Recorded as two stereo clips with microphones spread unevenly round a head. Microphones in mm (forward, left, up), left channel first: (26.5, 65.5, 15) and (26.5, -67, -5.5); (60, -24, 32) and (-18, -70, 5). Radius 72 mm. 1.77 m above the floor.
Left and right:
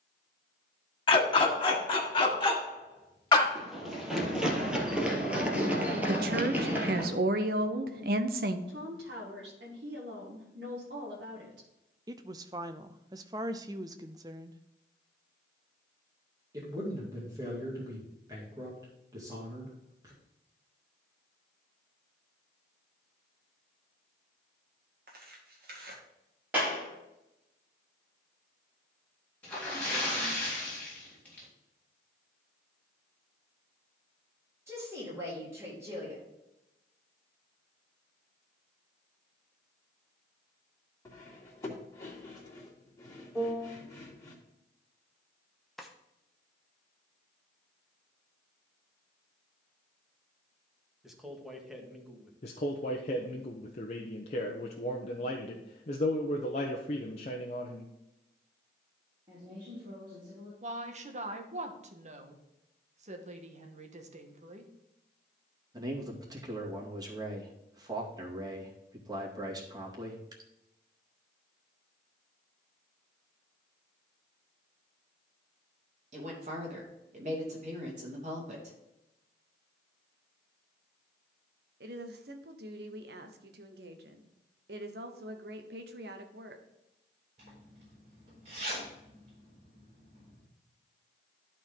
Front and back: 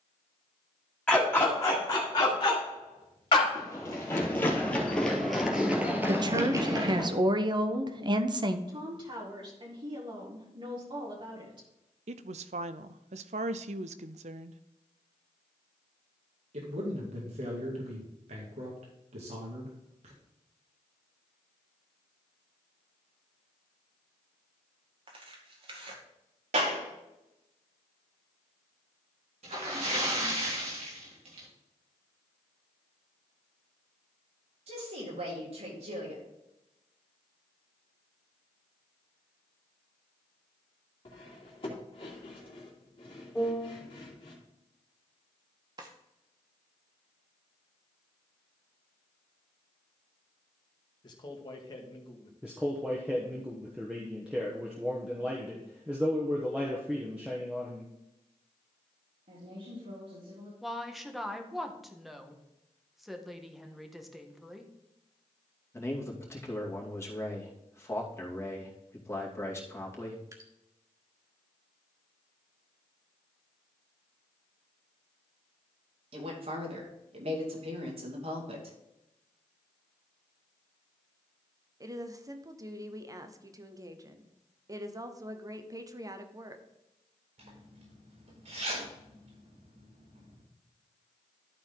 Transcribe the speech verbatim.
The church has aureoled and sanctified. Tom Towers, and he alone, knows all about it. It was final, as far as he was concerned. It wouldn't have been failure to be bankrupt, dishonored. Just see the way you treat Julia. His cold white head mingled with his cold white head mingled with the radiant hair, which warmed and lighted it, as though it were the light of freedom shining on him. As nations rose and civilization. Why should I want to know? Said Lady Henry disdainfully. The name of the particular one was Ray. Faulkner Ray, replied Bryce promptly. It went farther. It made its appearance in the pulpit. It is a simple duty we ask you to engage in. It is also a great patriotic work.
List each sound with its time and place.
1.1 s a dog barking: 90° left, 1.5 m; by 3.5 s 40° left, 2.5 m
3.5 s running footsteps: 5° left, 2.5 m; by 7.1 s 170° right, 1.9 m
6.1 s a woman speaking: 105° right, 0.9 m
8.7 s a woman speaking: 115° right, 1.6 m
12.1 s a woman speaking: 160° right, 0.5 m
16.5 s a man speaking: 160° right, 2 m
25.1 s tearing paper: 125° right, 2 m
26.5 s a clap: 170° right, 3.5 m
29.4 s a splash: 170° left, 2 m
34.7 s a woman speaking: 165° right, 3.5 m
41.0 s cutlery clinking: 30° left, 2.5 m
43.4 s a piano: 5° right, 1.4 m
45.8 s a drawer: 160° left, 0.9 m
51.0 s a man speaking: straight ahead, 1.9 m
52.4 s a man speaking: 120° left, 0.9 m
59.3 s a woman speaking: 150° right, 3.5 m
60.6 s a woman speaking: 55° right, 1.3 m
65.7 s a man speaking: 25° right, 2.5 m
70.3 s dripping: 105° right, 1.2 m
76.1 s a woman speaking: 135° right, 2.5 m
81.8 s a woman speaking: 95° right, 1.1 m
87.4 s a zipper: 145° right, 4.5 m